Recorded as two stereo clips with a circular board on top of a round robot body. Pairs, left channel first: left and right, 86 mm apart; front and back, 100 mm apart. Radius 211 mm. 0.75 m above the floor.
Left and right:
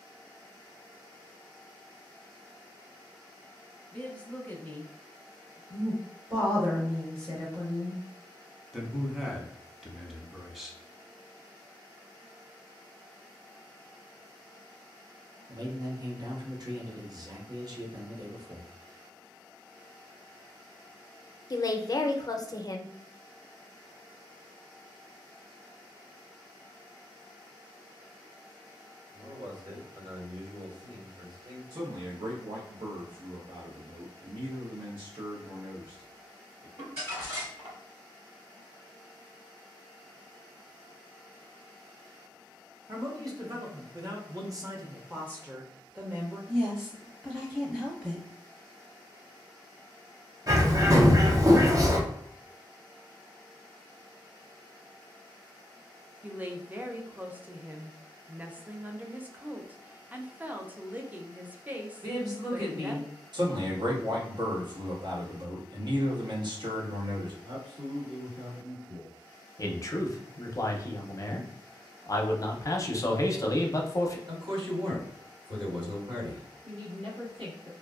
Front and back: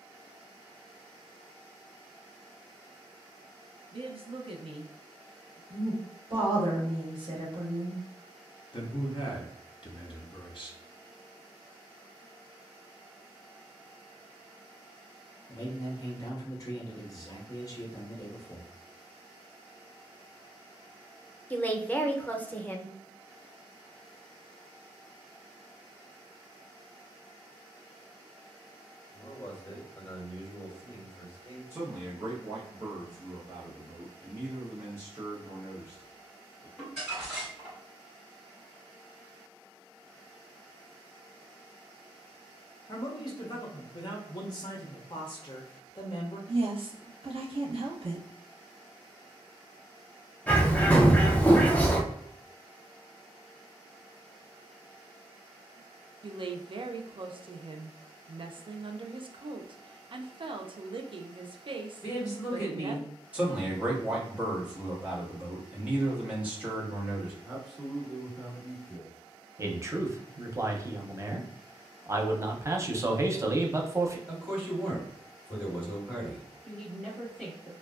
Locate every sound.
3.9 s a woman speaking: 165° left, 0.8 m
5.7 s a woman speaking: 140° right, 1.2 m
8.7 s a man speaking: 5° right, 1.0 m
15.5 s a man speaking: 50° right, 0.9 m
21.5 s a woman speaking: 70° left, 0.7 m
29.1 s a man speaking: 65° right, 1.7 m
31.7 s a man speaking: 110° right, 0.8 m
36.8 s crumpling: 85° right, 1.7 m
42.9 s a man speaking: 45° right, 1.0 m
45.1 s a woman speaking: 25° right, 0.8 m
46.5 s a woman speaking: 175° right, 0.9 m
50.5 s a bird: 70° right, 0.7 m
56.2 s a woman speaking: 160° right, 0.6 m
62.0 s a woman speaking: 50° right, 1.6 m
63.3 s a man speaking: 105° right, 1.2 m
67.4 s a man speaking: 95° right, 2.0 m
69.6 s a man speaking: 130° left, 0.7 m
74.3 s a man speaking: 85° right, 1.9 m
76.6 s a woman speaking: 80° right, 1.7 m